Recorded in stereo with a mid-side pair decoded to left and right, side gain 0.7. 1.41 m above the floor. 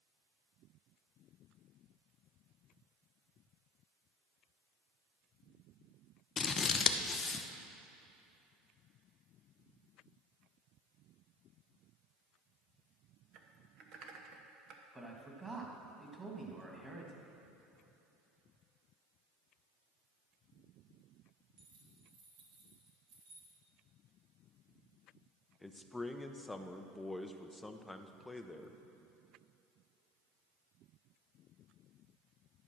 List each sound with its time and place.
6.4 s scissors: 35° left, 0.6 m
13.3 s typing on a keyboard: 55° right, 1.1 m
14.9 s a man speaking: 15° right, 1.9 m
21.6 s keys jangling: 60° right, 2.5 m
25.6 s a man speaking: 15° left, 0.6 m